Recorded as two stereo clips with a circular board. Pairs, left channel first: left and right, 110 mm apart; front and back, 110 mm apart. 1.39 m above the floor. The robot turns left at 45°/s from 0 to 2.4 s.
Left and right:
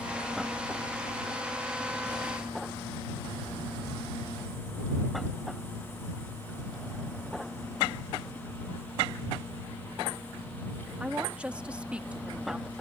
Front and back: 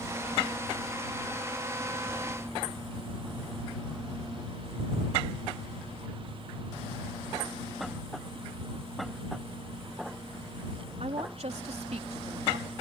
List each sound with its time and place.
11.0 s a woman speaking: 170° right